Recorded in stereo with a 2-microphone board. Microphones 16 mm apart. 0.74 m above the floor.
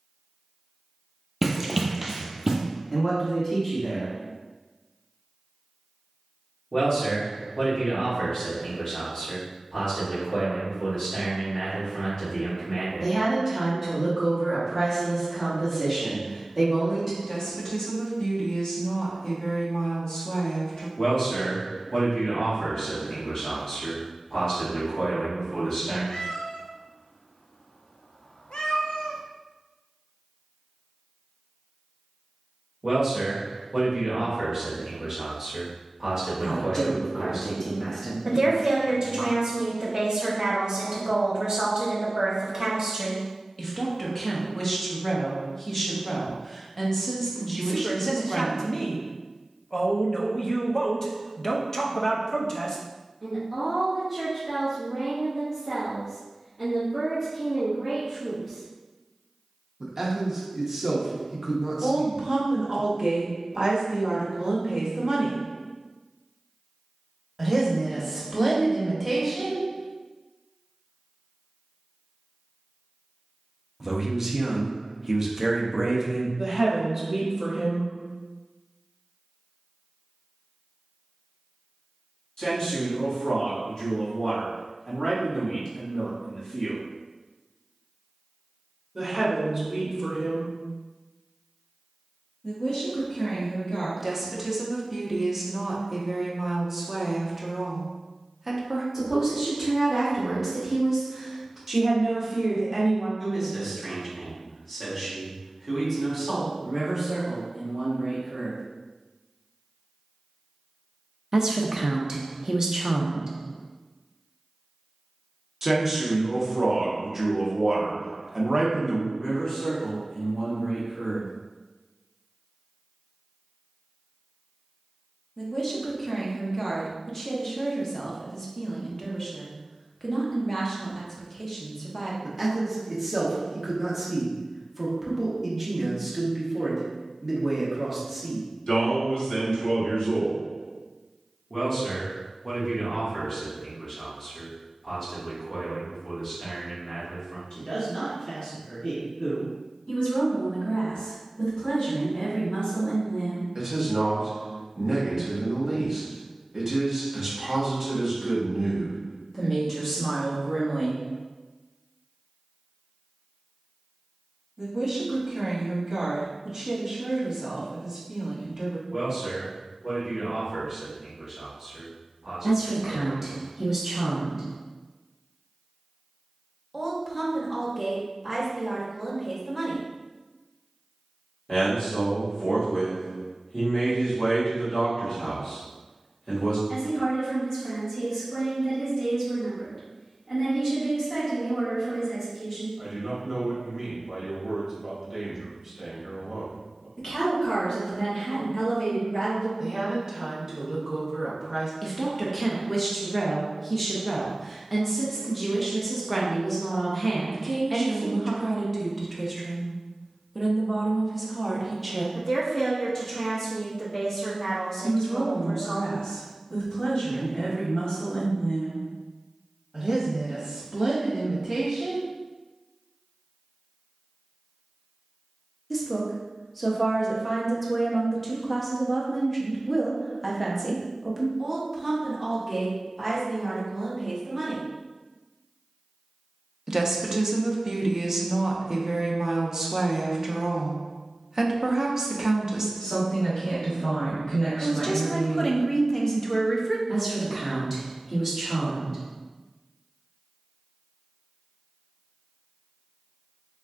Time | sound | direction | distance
1.4 | running footsteps | 5° right (ahead or behind) | 0.7 m
2.9 | a man speaking | 20° left (ahead or behind) | 1.3 m
6.7 | a man speaking | 35° left (ahead or behind) | 1.6 m
13.0 | a woman speaking | centre (ahead or behind) | 1.2 m
17.2 | a woman speaking | 50° left (ahead or behind) | 1.0 m
21.0 | a man speaking | 40° left (ahead or behind) | 1.5 m
26.1 | a cat meowing | 70° left (ahead or behind) | 0.5 m
32.8 | a man speaking | 30° right (ahead or behind) | 1.0 m
36.4 | a man speaking | 40° left (ahead or behind) | 0.6 m
38.2 | a woman speaking | 45° right (ahead or behind) | 1.1 m
43.6 | a woman speaking | 20° left (ahead or behind) | 0.7 m
47.6 | a woman speaking | 30° left (ahead or behind) | 0.5 m
53.2 | a woman speaking | 15° left (ahead or behind) | 1.1 m
59.8 | a man speaking | 25° right (ahead or behind) | 0.7 m
61.8 | a woman speaking | 40° right (ahead or behind) | 0.8 m
67.4 | a woman speaking | 5° right (ahead or behind) | 0.9 m
73.8 | a man speaking | 20° right (ahead or behind) | 0.6 m
76.4 | a woman speaking | 30° right (ahead or behind) | 1.1 m
82.4 | a man speaking | 35° left (ahead or behind) | 1.3 m
89.0 | a woman speaking | 25° right (ahead or behind) | 1.3 m
92.4 | a woman speaking | 55° left (ahead or behind) | 1.3 m
94.0 | a woman speaking | 15° right (ahead or behind) | 0.7 m
98.9 | a woman speaking | 10° right (ahead or behind) | 1.7 m
101.7 | a woman speaking | 10° right (ahead or behind) | 0.9 m
103.2 | a man speaking | 10° left (ahead or behind) | 2.0 m
106.6 | a man speaking | 35° right (ahead or behind) | 0.8 m
111.3 | a woman speaking | 35° right (ahead or behind) | 0.5 m
115.6 | a man speaking | 25° right (ahead or behind) | 0.8 m
119.1 | a man speaking | 55° left (ahead or behind) | 1.9 m
125.4 | a woman speaking | 25° left (ahead or behind) | 0.8 m
132.2 | a man speaking | 10° right (ahead or behind) | 0.9 m
138.7 | a man speaking | 50° left (ahead or behind) | 1.8 m
141.5 | a man speaking | 20° left (ahead or behind) | 1.5 m
147.5 | a man speaking | 45° left (ahead or behind) | 1.7 m
149.9 | a woman speaking | 70° left (ahead or behind) | 1.7 m
153.6 | a man speaking | 20° right (ahead or behind) | 1.9 m
159.3 | a woman speaking | 10° left (ahead or behind) | 1.4 m
164.6 | a woman speaking | 30° right (ahead or behind) | 1.4 m
168.9 | a man speaking | 25° right (ahead or behind) | 1.9 m
172.4 | a woman speaking | 20° right (ahead or behind) | 1.0 m
176.7 | a woman speaking | 10° left (ahead or behind) | 0.9 m
181.5 | a man speaking | 45° left (ahead or behind) | 1.3 m
186.7 | a woman speaking | 25° left (ahead or behind) | 1.6 m
192.8 | a man speaking | 25° right (ahead or behind) | 1.6 m
197.0 | a woman speaking | 45° left (ahead or behind) | 1.5 m
199.6 | a woman speaking | 30° right (ahead or behind) | 1.0 m
201.8 | a woman speaking | 5° left (ahead or behind) | 0.6 m
207.3 | a woman speaking | centre (ahead or behind) | 0.7 m
212.2 | a woman speaking | 25° left (ahead or behind) | 0.9 m
214.8 | a woman speaking | 60° left (ahead or behind) | 1.4 m
219.7 | a woman speaking | 40° right (ahead or behind) | 1.0 m
225.7 | a woman speaking | 5° left (ahead or behind) | 0.6 m
231.4 | a woman speaking | 10° right (ahead or behind) | 1.5 m
236.7 | a woman speaking | 30° right (ahead or behind) | 0.6 m
242.8 | a woman speaking | 60° left (ahead or behind) | 1.6 m
244.6 | a woman speaking | 30° left (ahead or behind) | 0.5 m
246.9 | a woman speaking | centre (ahead or behind) | 1.5 m